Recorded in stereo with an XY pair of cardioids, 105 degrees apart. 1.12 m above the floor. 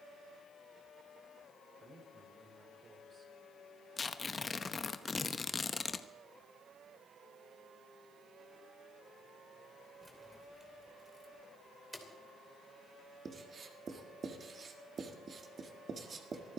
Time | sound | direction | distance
1.8 | a man speaking | 40° right | 4 m
4.0 | tearing paper | 30° left | 0.8 m
10.0 | keys jangling | 5° right | 2.5 m
13.2 | writing | 40° right | 1.7 m